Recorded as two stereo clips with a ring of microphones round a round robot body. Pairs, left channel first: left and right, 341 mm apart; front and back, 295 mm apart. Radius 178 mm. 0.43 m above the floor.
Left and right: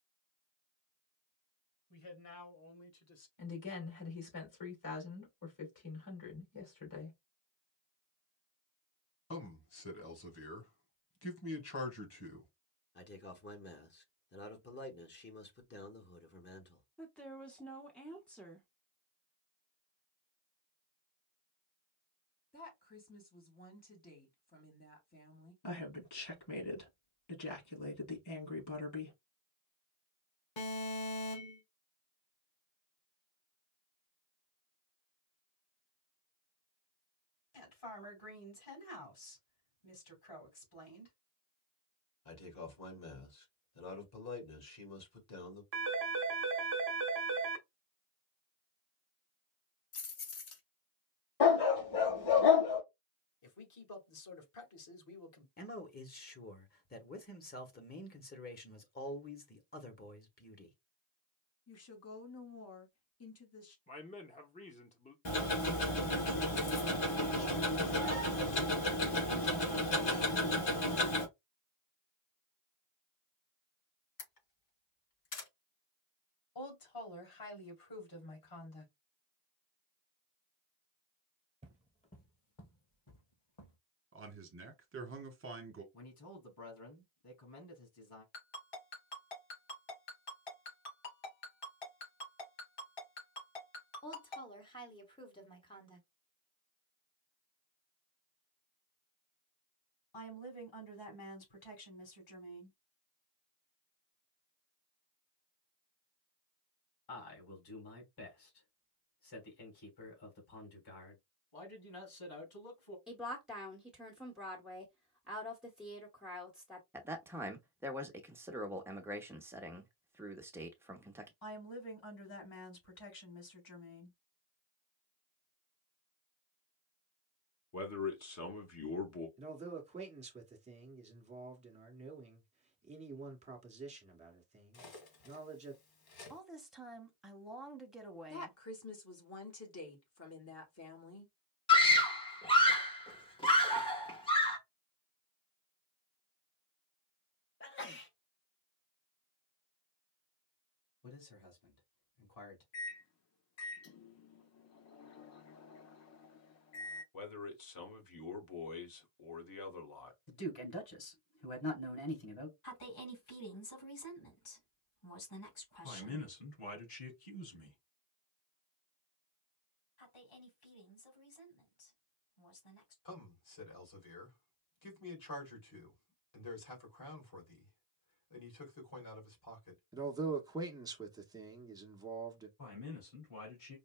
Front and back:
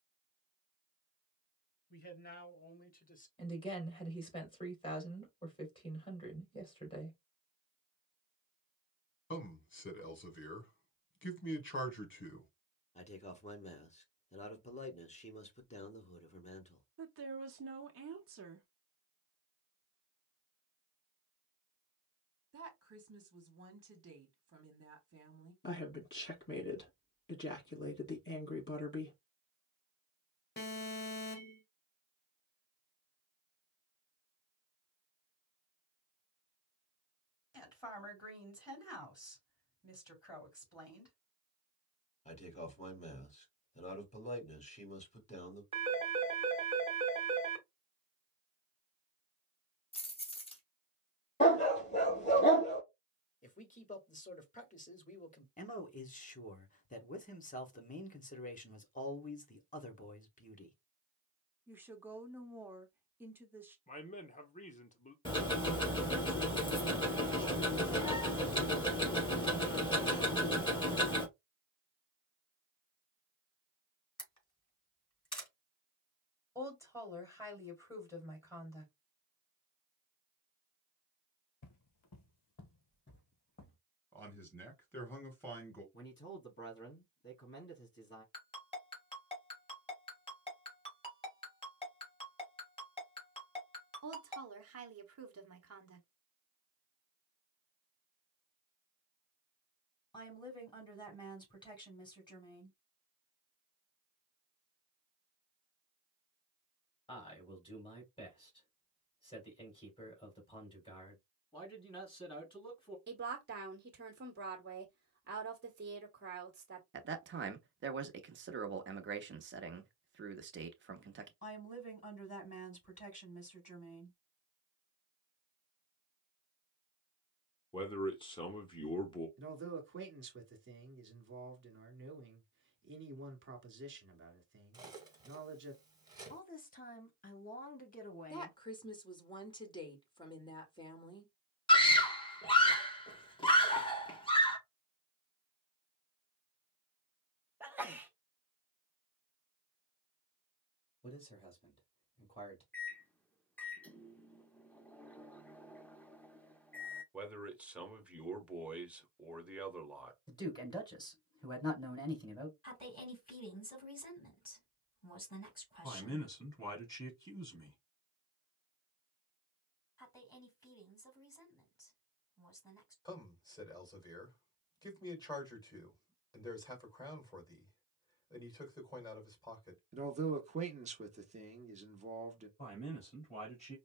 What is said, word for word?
We had now only to dis- And again, had he spent three thousand or fifteen hundred yesterday? Come, said Elzevir, give me a charge or two. I take off my mask, and out of politeness she must put down the hood of her mantle. But there was no answer. That Christmas was one to date from in that family. I have been checkmated, ejaculated the angry Butterby. At Farmer Green's hen house, Mister Crow explained. I take off my mask, and out of politeness she must put down the... If we keep up this sort of practices, we will... Com- Emo is sure that with himself the main consideration was always the other boy's beauty. You shall go no more into this... My men have reason to believe... Old Toller highly approved of my conduct. On his neck there hung a fine gold. When he told the brethren, they commended his design. Old Toller highly approved of my conduct. I am living under that man's protection, Mister Germain. I will do my best, said the innkeeper of the Pont du Gard. Why did you not set out to look for... A block down, he turned from Broadway, out of the theater crowds that... At that time, there was a considerable emigration setting through the state from Kentucky. I am living under that man's protection, Mister Germain. Whether it's some of your book... And although acquaintance with a thing is involved in our knowing any one proposition about a thing, knowledge of... All this time, I longed to get away. That Christmas was one to date from in that family. What is her husband? Inquired. Whether it's some of your boys or the other lot. The Duke and Duchess, who had not known anything about... Had they any feelings of resentment? Was the next question. I'm innocent. Why did she accuse me? Had they any feelings of resentment? Was the next... Come, said Elzevir, give me a charge or two, and there's half a crown for thee. And he took the coin out of his pocket. And although acquaintance with the thing is involved... In... I'm innocent. Why did she...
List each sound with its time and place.
1.9 s a man speaking: 55° left, 2 m; by 3.3 s 60° left, 1.3 m
3.4 s a woman speaking: 70° left, 2.5 m
9.3 s a man speaking: 45° left, 1.7 m
12.9 s a man speaking: 55° left, 1.2 m
17.0 s a woman speaking: 175° left, 1.0 m
22.5 s a woman speaking: 150° left, 1.4 m
25.6 s a woman speaking: 55° left, 3.5 m
30.6 s an alarm: 55° left, 1.6 m
37.5 s a woman speaking: 75° left, 3.5 m
42.2 s a man speaking: 60° left, 2 m
45.7 s a phone ringing: 120° right, 1.0 m
49.9 s keys jangling: 65° left, 1.0 m
51.4 s a dog barking: 65° left, 4 m
53.4 s a man speaking: 65° left, 1.5 m
55.6 s a man speaking: 45° left, 1.2 m
61.7 s a woman speaking: 100° left, 1.2 m
63.9 s a man speaking: 40° left, 0.8 m
65.2 s ticking: 75° left, 2.5 m
74.2 s a camera shutter: 75° left, 3.5 m
76.5 s a woman speaking: 80° left, 2.5 m
81.6 s footsteps: 20° right, 0.6 m; by 83.8 s 60° left, 2.0 m
84.1 s a man speaking: 80° right, 1.5 m
85.9 s a man speaking: 50° left, 3.5 m
88.3 s a ringtone: 75° left, 3.5 m
94.0 s a woman speaking: 165° left, 1.4 m
100.1 s a woman speaking: 75° left, 3 m
107.1 s a man speaking: 70° left, 2.5 m
111.5 s a man speaking: 75° left, 4 m
113.1 s a woman speaking: 175° right, 1.5 m
116.9 s a man speaking: 170° right, 0.9 m
121.4 s a woman speaking: 65° left, 4 m
127.7 s a man speaking: 70° left, 1.0 m
129.4 s a man speaking: 150° right, 1.4 m
134.7 s cutlery clinking: 105° left, 1.7 m
136.3 s a woman speaking: straight ahead, 1.1 m
138.3 s a woman speaking: 70° left, 1.5 m
141.7 s a scream: 40° left, 1.1 m
147.6 s a sneeze: 100° left, 1.0 m
151.0 s a man speaking: 70° left, 1.8 m
152.7 s a microwave: 85° left, 0.7 m
157.1 s a man speaking: 95° left, 1.4 m
160.3 s a man speaking: 75° left, 2.5 m
162.6 s a woman speaking: 60° left, 4.5 m
165.8 s a man speaking: 80° left, 3.5 m
170.0 s a woman speaking: 80° left, 3 m
173.1 s a man speaking: 75° left, 2.5 m
179.9 s a man speaking: 155° right, 0.8 m
182.6 s a man speaking: 65° left, 2 m